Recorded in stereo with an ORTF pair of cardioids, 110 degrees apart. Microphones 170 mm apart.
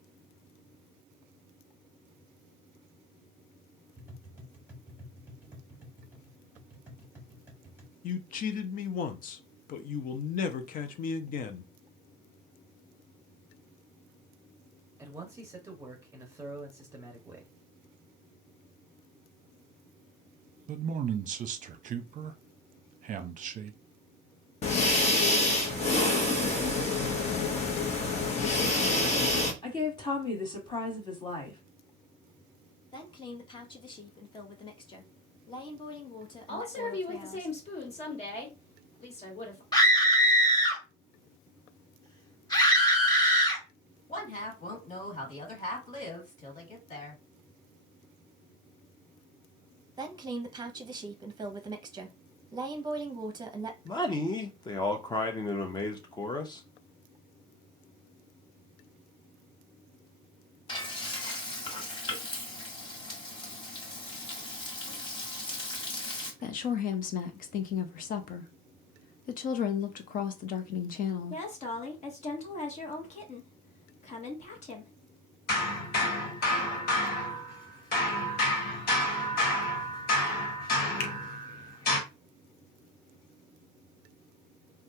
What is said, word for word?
You cheated me once, but you will never catch me again. At once he set to work in a thorough and systematic way. Good morning, Sister Cooper. Handshake. I gave Tommy the surprise of his life. Then clean the pouch of the sheep and fill with the mixture. Lay in boiling water and I'll serve you with hours. The same spoon someday. At least I would have. One half won't know how the other half lives till they get there. Then clean the pouch of the sheep and fill with the mixture. Lay in boiling water and let... Money! They all cried in an amazed chorus. That Shoreham smacks, thinking of her supper. The children looked across the darkening channel. Yes, Dolly, as gentle as your own kitten. Come and pat him.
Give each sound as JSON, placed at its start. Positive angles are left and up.
{"t": 4.0, "sound": "tapping", "azimuth_deg": -10, "distance_m": 1.0}
{"t": 8.0, "sound": "a man speaking", "azimuth_deg": 55, "distance_m": 0.6}
{"t": 15.0, "sound": "a man speaking", "azimuth_deg": -20, "distance_m": 1.4}
{"t": 20.7, "sound": "a man speaking", "azimuth_deg": -50, "distance_m": 0.6}
{"t": 24.6, "sound": "breathing", "azimuth_deg": 40, "distance_m": 1.0}
{"t": 29.6, "sound": "a woman speaking", "azimuth_deg": 30, "distance_m": 1.6}
{"t": 32.9, "sound": "a woman speaking", "azimuth_deg": 30, "distance_m": 1.0}
{"t": 36.5, "sound": "a woman speaking", "azimuth_deg": 40, "distance_m": 1.6}
{"t": 39.7, "sound": "a scream", "azimuth_deg": 25, "distance_m": 1.5}
{"t": 44.1, "sound": "a woman speaking", "azimuth_deg": 45, "distance_m": 1.9}
{"t": 50.0, "sound": "a woman speaking", "azimuth_deg": -25, "distance_m": 0.8}
{"t": 53.9, "sound": "a man speaking", "azimuth_deg": 25, "distance_m": 0.8}
{"t": 60.7, "sound": "frying", "azimuth_deg": 30, "distance_m": 1.5}
{"t": 66.4, "sound": "a woman speaking", "azimuth_deg": 55, "distance_m": 0.7}
{"t": 71.3, "sound": "a woman speaking", "azimuth_deg": 45, "distance_m": 1.0}
{"t": 75.5, "sound": "hammering", "azimuth_deg": 65, "distance_m": 1.4}
{"t": 81.0, "sound": "a finger snap", "azimuth_deg": 70, "distance_m": 0.7}